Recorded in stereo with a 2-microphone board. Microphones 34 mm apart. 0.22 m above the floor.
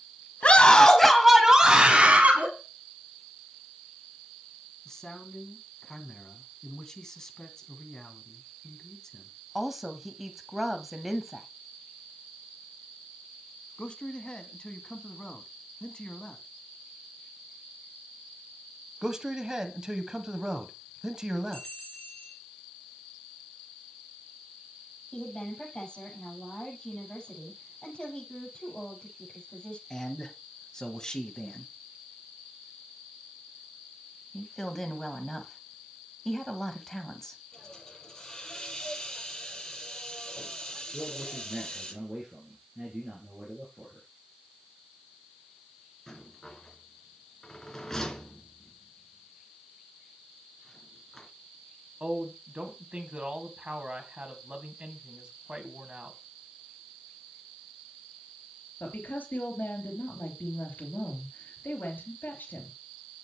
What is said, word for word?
Oh, God! Ah! The sounding chimera, in which he suspects a reality, impedes him. Also, he eats grubs and insects. Go straight ahead until you come to the road, then to your left. Go straight ahead until you come to the road, then to your left. He had been a professor in a large university until he grew too old to keep his position. And so will she then. He filled in well enough. He had a lot of talents. Your wicked mare has run away from me, and I do not know where to look for her. Oh, don't think that all the power I had of loving anything is quite worn out. But because the old man did not like being left alone, they went and fetched him.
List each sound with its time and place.
0.4 s a scream: 35° left (ahead or behind), 1.4 m; by 2.5 s 50° right (ahead or behind), 1.8 m
4.8 s a man speaking: 15° left (ahead or behind), 2 m
9.6 s a woman speaking: 5° right (ahead or behind), 1.0 m
13.8 s a man speaking: 30° left (ahead or behind), 1.3 m
19.0 s a man speaking: 20° right (ahead or behind), 1.1 m
21.5 s a bell: 15° left (ahead or behind), 3 m
25.1 s a woman speaking: 20° left (ahead or behind), 6.5 m
29.9 s a man speaking: 20° left (ahead or behind), 1.2 m
34.3 s a woman speaking: 10° left (ahead or behind), 1.5 m
37.5 s a hiss: 15° left (ahead or behind), 7.5 m
40.9 s a man speaking: 30° right (ahead or behind), 4 m
46.1 s a rattle: 10° left (ahead or behind), 2.5 m
52.0 s a man speaking: 35° right (ahead or behind), 1.9 m
58.8 s a woman speaking: 70° left (ahead or behind), 4 m